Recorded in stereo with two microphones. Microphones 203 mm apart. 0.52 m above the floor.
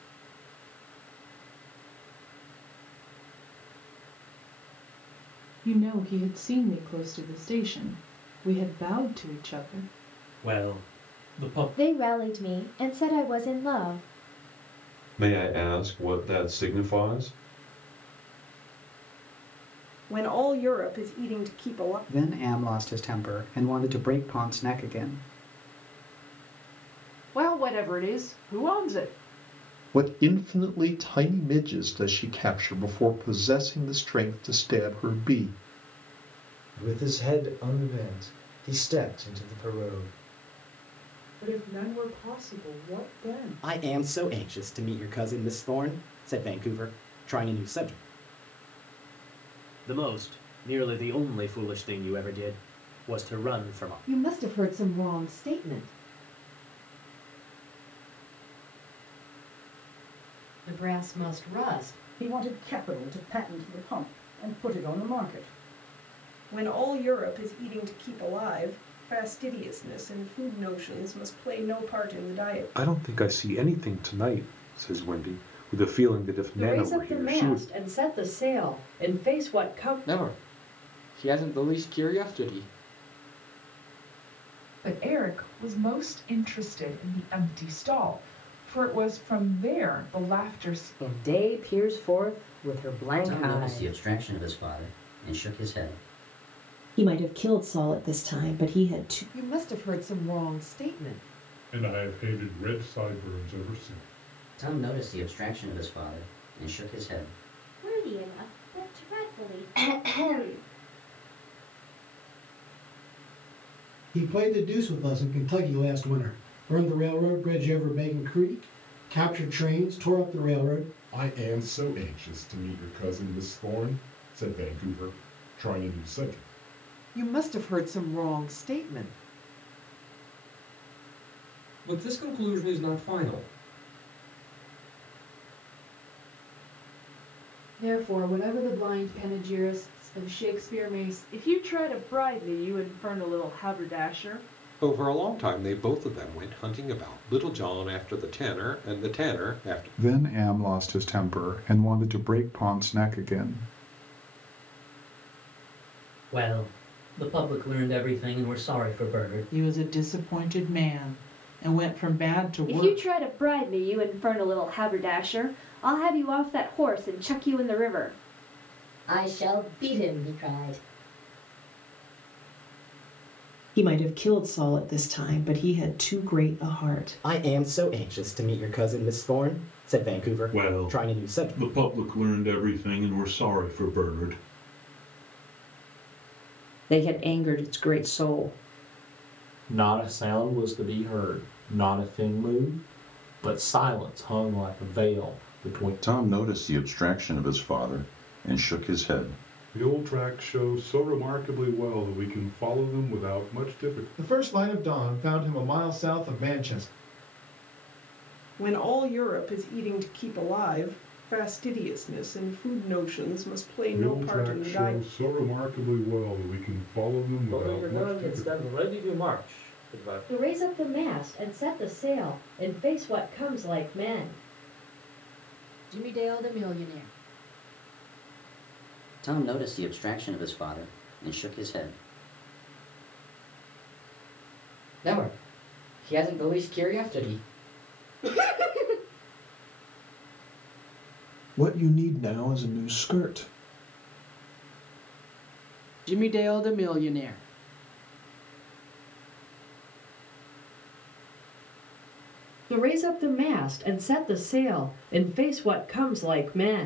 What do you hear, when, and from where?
5.7 s a woman speaking: 25° right (ahead or behind), 0.9 m
10.4 s a man speaking: 65° right (ahead or behind), 2.0 m
11.8 s a woman speaking: 20° left (ahead or behind), 0.8 m
15.2 s a man speaking: 65° right (ahead or behind), 2.5 m
20.1 s a woman speaking: centre (ahead or behind), 0.7 m
22.1 s a man speaking: 5° left (ahead or behind), 0.8 m
27.4 s a woman speaking: 10° left (ahead or behind), 1.0 m
29.9 s a man speaking: 20° right (ahead or behind), 0.8 m
36.8 s a man speaking: 20° right (ahead or behind), 1.3 m
41.4 s a woman speaking: 50° right (ahead or behind), 2 m
43.6 s a man speaking: centre (ahead or behind), 0.9 m
49.9 s a man speaking: 15° right (ahead or behind), 0.9 m
54.1 s a woman speaking: 35° right (ahead or behind), 0.9 m
60.7 s a woman speaking: 75° right (ahead or behind), 3 m
62.2 s a man speaking: 20° right (ahead or behind), 1.2 m
66.5 s a woman speaking: 50° right (ahead or behind), 2.5 m
72.8 s a man speaking: 15° right (ahead or behind), 0.6 m
76.6 s a woman speaking: 60° right (ahead or behind), 3 m
80.1 s a man speaking: 20° left (ahead or behind), 0.9 m
84.8 s a woman speaking: 65° right (ahead or behind), 3 m
91.0 s a man speaking: 15° left (ahead or behind), 1.1 m
93.2 s a man speaking: 75° right (ahead or behind), 3 m
97.0 s a woman speaking: 30° right (ahead or behind), 0.7 m
99.3 s a woman speaking: 40° left (ahead or behind), 1.6 m
101.7 s a man speaking: 55° right (ahead or behind), 2.5 m
104.6 s a man speaking: 65° right (ahead or behind), 2.5 m
107.8 s a woman speaking: 75° right (ahead or behind), 2.5 m
109.8 s throat clearing: 55° right (ahead or behind), 1.9 m
114.1 s a man speaking: 55° right (ahead or behind), 1.9 m
121.1 s a man speaking: 50° right (ahead or behind), 2.5 m
127.2 s a woman speaking: centre (ahead or behind), 1.0 m
131.8 s a man speaking: 70° right (ahead or behind), 3.5 m
137.8 s a woman speaking: 65° right (ahead or behind), 2 m
141.3 s a woman speaking: 10° left (ahead or behind), 1.1 m
144.8 s a man speaking: centre (ahead or behind), 0.9 m
150.0 s a man speaking: 10° right (ahead or behind), 0.7 m
156.3 s a man speaking: 60° right (ahead or behind), 2 m
159.5 s a woman speaking: 45° left (ahead or behind), 1.2 m
162.7 s a woman speaking: 5° right (ahead or behind), 0.9 m
169.1 s a woman speaking: 55° right (ahead or behind), 2.5 m
173.8 s a woman speaking: 35° left (ahead or behind), 1.1 m
177.2 s a man speaking: 10° left (ahead or behind), 1.0 m
180.5 s a man speaking: 50° right (ahead or behind), 3 m
186.9 s a woman speaking: 30° left (ahead or behind), 0.9 m
189.7 s a man speaking: 25° right (ahead or behind), 1.8 m
196.0 s a man speaking: 20° right (ahead or behind), 0.9 m
199.7 s a man speaking: 45° right (ahead or behind), 1.2 m
204.2 s a man speaking: 35° right (ahead or behind), 2.5 m
208.6 s a woman speaking: 45° left (ahead or behind), 1.1 m
213.9 s a man speaking: 60° right (ahead or behind), 3.5 m
217.5 s a man speaking: 25° right (ahead or behind), 1.4 m
220.3 s a woman speaking: 40° right (ahead or behind), 1.8 m
225.9 s a woman speaking: 55° right (ahead or behind), 1.7 m
229.2 s a man speaking: 20° left (ahead or behind), 1.0 m
235.0 s a man speaking: 45° right (ahead or behind), 2 m
238.2 s laughter: 30° right (ahead or behind), 1.2 m
241.6 s a man speaking: 30° left (ahead or behind), 0.9 m
246.1 s a woman speaking: 5° left (ahead or behind), 0.8 m
252.7 s a woman speaking: 40° right (ahead or behind), 1.5 m